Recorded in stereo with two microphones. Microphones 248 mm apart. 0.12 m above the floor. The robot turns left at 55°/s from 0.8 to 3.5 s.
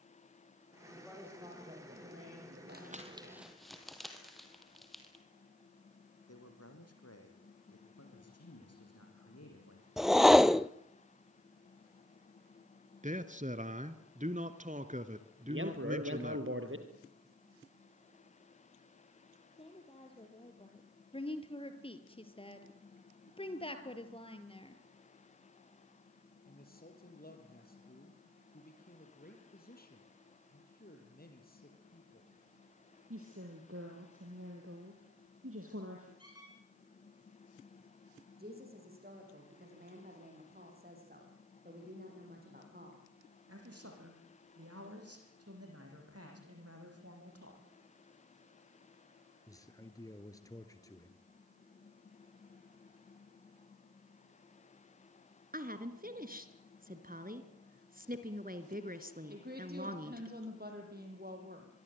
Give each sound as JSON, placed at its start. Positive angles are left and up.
{"t": 0.9, "sound": "a man speaking", "azimuth_deg": 10, "distance_m": 5.5}
{"t": 2.7, "sound": "crumpling", "side_deg": -40, "distance_m": 3.0}
{"t": 6.3, "sound": "a man speaking", "side_deg": 70, "distance_m": 4.5}
{"t": 8.0, "sound": "a man speaking", "side_deg": 75, "distance_m": 5.5}
{"t": 10.0, "sound": "a whoosh", "side_deg": 0, "distance_m": 0.6}
{"t": 13.0, "sound": "a man speaking", "side_deg": -30, "distance_m": 1.4}
{"t": 15.5, "sound": "a man speaking", "side_deg": -55, "distance_m": 3.0}
{"t": 19.6, "sound": "a woman speaking", "side_deg": 20, "distance_m": 3.0}
{"t": 21.1, "sound": "a woman speaking", "side_deg": 20, "distance_m": 2.5}
{"t": 26.5, "sound": "a man speaking", "side_deg": 35, "distance_m": 3.5}
{"t": 33.1, "sound": "a woman speaking", "side_deg": -60, "distance_m": 3.5}
{"t": 36.2, "sound": "a squeak", "side_deg": 75, "distance_m": 7.0}
{"t": 38.4, "sound": "a woman speaking", "side_deg": -40, "distance_m": 8.5}
{"t": 43.5, "sound": "a man speaking", "side_deg": -70, "distance_m": 7.0}
{"t": 49.5, "sound": "a man speaking", "side_deg": 15, "distance_m": 1.6}
{"t": 55.5, "sound": "a woman speaking", "side_deg": -35, "distance_m": 2.0}
{"t": 59.3, "sound": "a woman speaking", "side_deg": -40, "distance_m": 5.5}